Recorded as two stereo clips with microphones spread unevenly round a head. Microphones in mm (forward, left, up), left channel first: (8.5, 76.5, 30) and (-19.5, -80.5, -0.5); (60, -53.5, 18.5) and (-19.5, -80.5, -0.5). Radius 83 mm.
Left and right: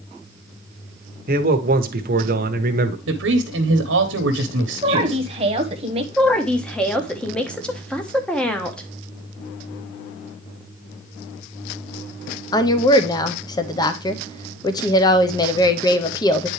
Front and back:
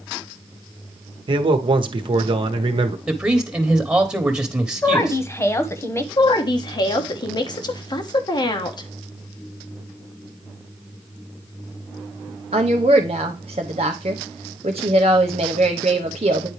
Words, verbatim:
He awoke once before dawn and remembered. The priest and his altar were just an excuse. What are these hails that he makes? What are these hails that he makes such a fuss about? On your word now, said the doctor, which he had always made a very grave appeal to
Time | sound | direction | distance
1.3 | a man speaking | 140° right | 1.0 m
3.1 | a man speaking | 90° right | 1.2 m
4.8 | a woman speaking | 40° right | 1.2 m
6.2 | a woman speaking | straight ahead | 1.0 m
12.5 | a woman speaking | 150° left | 0.8 m